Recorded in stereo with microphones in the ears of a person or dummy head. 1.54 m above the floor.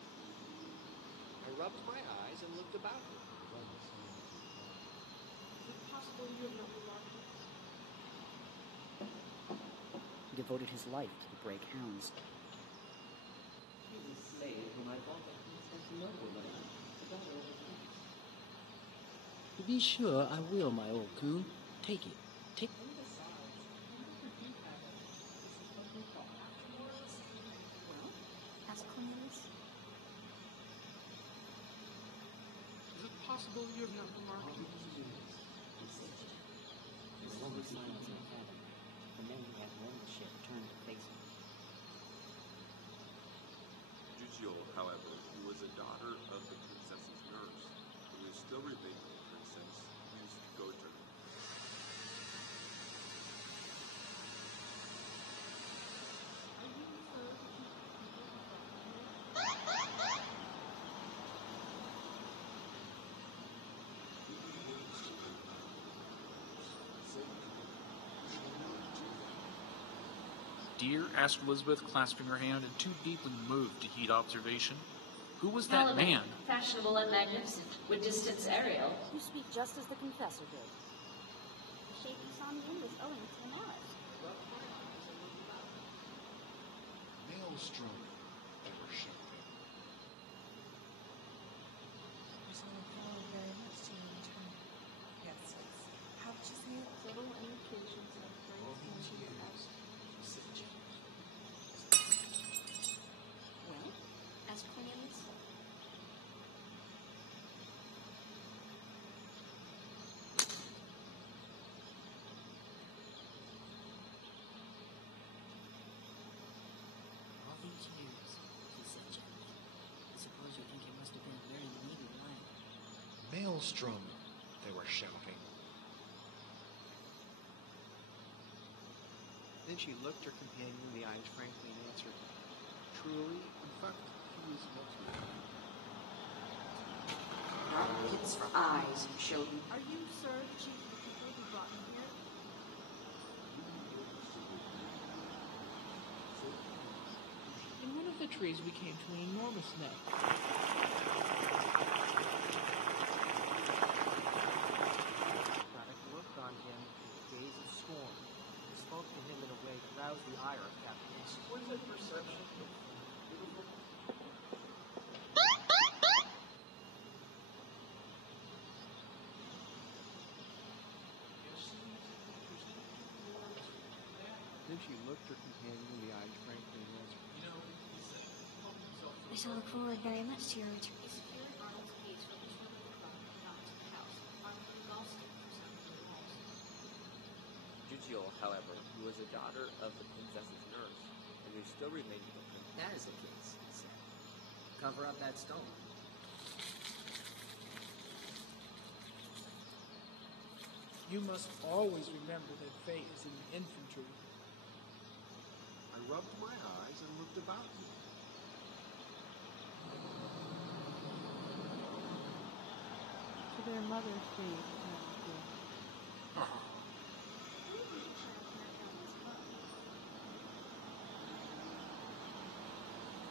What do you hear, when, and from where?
1.4 s a man speaking: 45° right (ahead or behind), 1.3 m
3.3 s a man speaking: 40° left (ahead or behind), 5 m
5.6 s a woman speaking: 40° left (ahead or behind), 5 m
9.0 s running footsteps: 35° left (ahead or behind), 5.5 m
10.3 s a man speaking: 10° right (ahead or behind), 0.6 m
13.8 s a man speaking: 40° left (ahead or behind), 3.5 m
19.6 s a man speaking: 25° left (ahead or behind), 0.6 m
22.8 s a woman speaking: 35° left (ahead or behind), 2.5 m
26.4 s a woman speaking: 65° left (ahead or behind), 9 m
27.8 s a woman speaking: 60° right (ahead or behind), 1.5 m
32.9 s a woman speaking: 60° left (ahead or behind), 1.4 m
34.3 s a man speaking: 65° left (ahead or behind), 3.5 m
37.2 s a man speaking: 35° right (ahead or behind), 1.7 m
44.2 s a man speaking: 70° right (ahead or behind), 1.5 m
51.1 s a blender: 65° left (ahead or behind), 4.5 m
56.6 s a woman speaking: 75° left (ahead or behind), 2.5 m
59.4 s an alarm: 70° left (ahead or behind), 3.5 m
64.2 s a man speaking: 65° left (ahead or behind), 5 m
70.8 s a man speaking: 80° left, 0.7 m
75.7 s a woman speaking: 80° left, 5.5 m
79.1 s a woman speaking: 20° right (ahead or behind), 0.6 m
81.9 s a woman speaking: 20° right (ahead or behind), 1.7 m
84.0 s a man speaking: 60° left (ahead or behind), 6.5 m
87.1 s a man speaking: 60° left (ahead or behind), 2.5 m
92.5 s a woman speaking: 55° right (ahead or behind), 2.5 m
97.0 s a woman speaking: 25° left (ahead or behind), 2 m
98.5 s a man speaking: 55° left (ahead or behind), 7.5 m
101.9 s breaking glass: 45° right (ahead or behind), 1.4 m
103.6 s a woman speaking: 45° left (ahead or behind), 1.8 m
110.4 s breaking glass: 75° left (ahead or behind), 3.5 m
117.4 s a man speaking: 65° left (ahead or behind), 1.7 m
123.2 s a man speaking: 55° right (ahead or behind), 1.3 m
129.7 s a man speaking: 70° left (ahead or behind), 1.0 m
133.6 s a man speaking: 60° right (ahead or behind), 1.1 m
135.0 s a door slam: 75° left (ahead or behind), 5 m
137.7 s a woman speaking: 65° left (ahead or behind), 4.5 m
139.7 s a woman speaking: 70° left (ahead or behind), 2.0 m
143.5 s a man speaking: 60° left (ahead or behind), 4 m
147.8 s a woman speaking: 40° left (ahead or behind), 1.1 m
150.1 s boiling: 35° right (ahead or behind), 0.7 m
155.7 s a man speaking: 10° right (ahead or behind), 1.2 m
161.1 s a man speaking: 25° left (ahead or behind), 6.5 m
163.7 s knocking: 25° right (ahead or behind), 4 m
165.4 s an alarm: 25° right (ahead or behind), 0.7 m
171.4 s a man speaking: 45° left (ahead or behind), 9 m
174.7 s a man speaking: 60° left (ahead or behind), 0.6 m
177.3 s a man speaking: 55° left (ahead or behind), 5 m
179.3 s a woman speaking: 75° left (ahead or behind), 1.4 m
181.0 s a woman speaking: 80° left, 4.5 m
187.9 s a man speaking: 50° left (ahead or behind), 0.9 m
192.8 s a man speaking: 55° right (ahead or behind), 1.4 m
196.2 s crumpling: 5° left (ahead or behind), 0.8 m
201.1 s a woman speaking: 50° left (ahead or behind), 1.4 m
205.9 s a man speaking: 75° right (ahead or behind), 0.9 m
209.7 s breathing: 70° left (ahead or behind), 7 m
213.5 s a woman speaking: 20° left (ahead or behind), 0.5 m
216.3 s laughter: 65° right (ahead or behind), 0.8 m
217.7 s a woman speaking: 65° left (ahead or behind), 3 m